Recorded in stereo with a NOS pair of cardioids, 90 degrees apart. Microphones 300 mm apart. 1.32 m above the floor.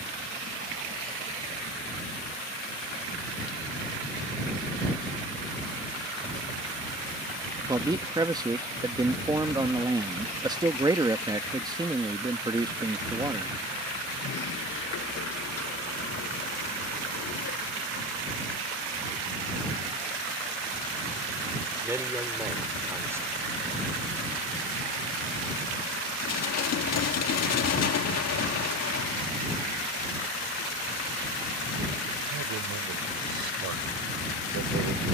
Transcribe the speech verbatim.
While deep crevices had been formed on the land, a still greater effect had seemingly been produced beneath the water. Many young men danced. I remember this one, that there was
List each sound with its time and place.
7.7 s a man speaking: 15° right
14.2 s a sliding door: 55° left
21.8 s a man speaking: 10° right
26.2 s dishes clattering: 60° left
32.3 s a man speaking: 65° right